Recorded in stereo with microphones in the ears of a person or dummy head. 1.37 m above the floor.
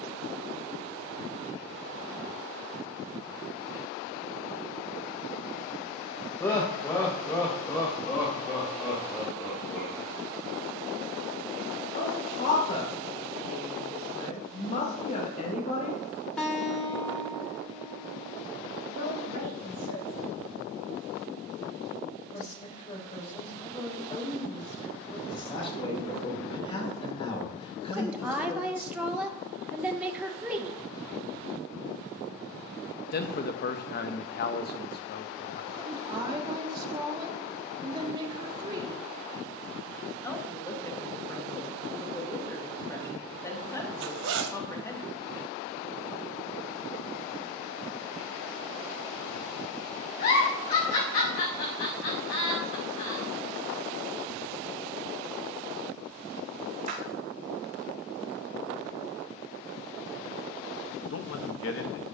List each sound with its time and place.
6.4 s laughter: 25° left (ahead or behind), 0.9 m
11.9 s a woman speaking: 50° left (ahead or behind), 1.1 m
16.4 s a guitar: 5° right (ahead or behind), 1.8 m
18.9 s a woman speaking: 80° right, 2.5 m
22.3 s a woman speaking: 50° left (ahead or behind), 2.5 m
25.3 s a man speaking: 35° left (ahead or behind), 2.5 m
27.9 s a woman speaking: centre (ahead or behind), 1.0 m
33.1 s a man speaking: 35° left (ahead or behind), 0.6 m
35.7 s a woman speaking: 20° right (ahead or behind), 1.5 m
40.2 s a woman speaking: 5° left (ahead or behind), 1.2 m
44.0 s a zipper: 80° right, 0.6 m
50.2 s a giggle: 30° left (ahead or behind), 1.0 m
56.9 s a clap: 50° right (ahead or behind), 1.4 m
61.1 s a man speaking: 60° left (ahead or behind), 0.8 m